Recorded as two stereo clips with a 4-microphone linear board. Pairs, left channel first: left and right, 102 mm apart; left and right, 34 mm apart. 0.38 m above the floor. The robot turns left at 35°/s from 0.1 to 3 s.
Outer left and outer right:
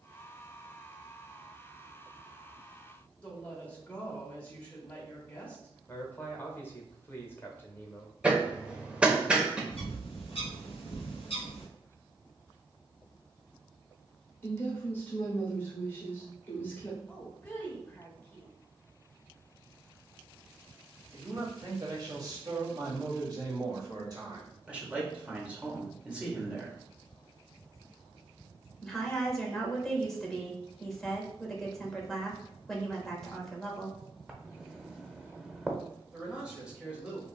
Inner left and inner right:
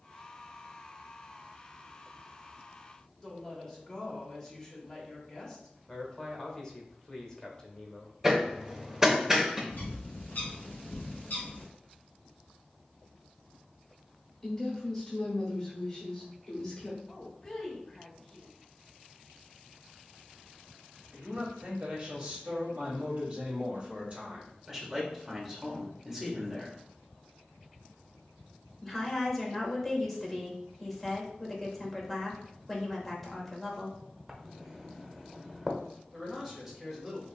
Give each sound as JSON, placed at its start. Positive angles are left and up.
{"t": 3.2, "sound": "a woman speaking", "side_deg": 15, "distance_m": 1.3}
{"t": 5.9, "sound": "a man speaking", "side_deg": 20, "distance_m": 0.8}
{"t": 8.2, "sound": "hammering", "side_deg": -10, "distance_m": 0.7}
{"t": 9.7, "sound": "a bird", "side_deg": 70, "distance_m": 1.8}
{"t": 14.4, "sound": "a woman speaking", "side_deg": 20, "distance_m": 1.2}
{"t": 17.1, "sound": "a woman speaking", "side_deg": 15, "distance_m": 1.0}
{"t": 21.1, "sound": "a man speaking", "side_deg": -40, "distance_m": 1.7}
{"t": 24.7, "sound": "a man speaking", "side_deg": -10, "distance_m": 1.1}
{"t": 28.8, "sound": "a woman speaking", "side_deg": 5, "distance_m": 1.1}
{"t": 34.3, "sound": "writing", "side_deg": -10, "distance_m": 0.7}
{"t": 36.1, "sound": "a man speaking", "side_deg": -10, "distance_m": 1.4}